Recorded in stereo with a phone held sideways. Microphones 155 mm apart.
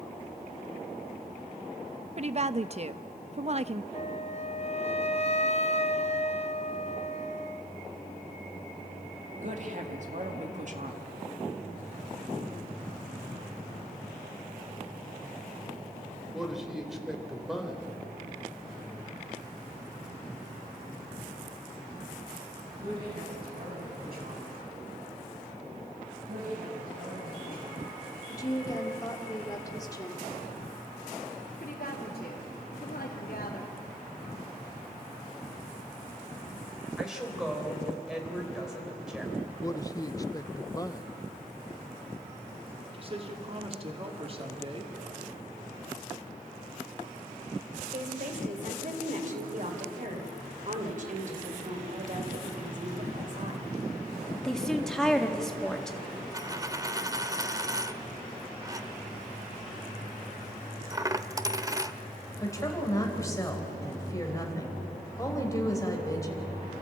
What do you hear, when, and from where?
2.2 s a woman speaking: 45° right (ahead or behind), 0.7 m
3.9 s a flute: 45° left (ahead or behind), 0.6 m
9.4 s a woman speaking: 55° right (ahead or behind), 2 m
16.3 s a man speaking: centre (ahead or behind), 3 m
22.8 s a woman speaking: 75° right (ahead or behind), 7 m
26.3 s a woman speaking: 70° right (ahead or behind), 6.5 m
28.3 s a woman speaking: 25° left (ahead or behind), 2.5 m
31.6 s a woman speaking: 80° left, 2.5 m
37.0 s a woman speaking: 5° right (ahead or behind), 4 m
39.6 s a man speaking: 25° left (ahead or behind), 0.7 m
42.9 s a man speaking: 40° right (ahead or behind), 2.5 m
47.9 s a woman speaking: 55° right (ahead or behind), 3.5 m
54.4 s a woman speaking: 5° left (ahead or behind), 2 m
56.3 s a dropped coin: 20° right (ahead or behind), 0.7 m
62.4 s a woman speaking: 20° left (ahead or behind), 3.5 m